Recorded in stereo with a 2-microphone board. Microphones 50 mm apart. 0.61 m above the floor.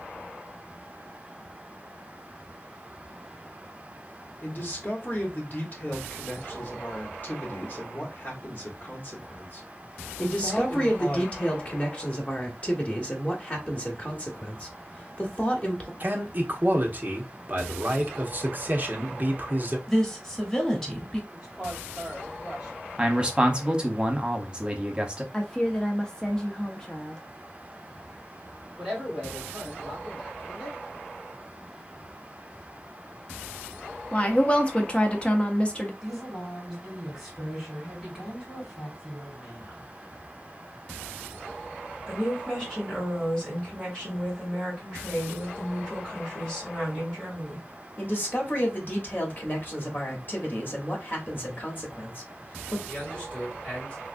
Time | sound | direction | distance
4.4 | a man speaking | 40° left (ahead or behind) | 1.3 m
10.2 | a man speaking | 30° left (ahead or behind) | 0.8 m
16.0 | a man speaking | 35° right (ahead or behind) | 0.9 m
19.9 | a woman speaking | 10° left (ahead or behind) | 1.2 m
21.3 | a woman speaking | centre (ahead or behind) | 1.8 m
23.0 | a man speaking | 20° right (ahead or behind) | 0.8 m
25.3 | a woman speaking | 15° left (ahead or behind) | 0.5 m
28.8 | a man speaking | 10° left (ahead or behind) | 2 m
34.1 | a woman speaking | 25° left (ahead or behind) | 0.6 m
36.0 | a woman speaking | 5° left (ahead or behind) | 2.5 m
42.1 | a woman speaking | 20° left (ahead or behind) | 2 m
48.0 | a man speaking | 40° left (ahead or behind) | 1.4 m
52.9 | a man speaking | 25° left (ahead or behind) | 2.5 m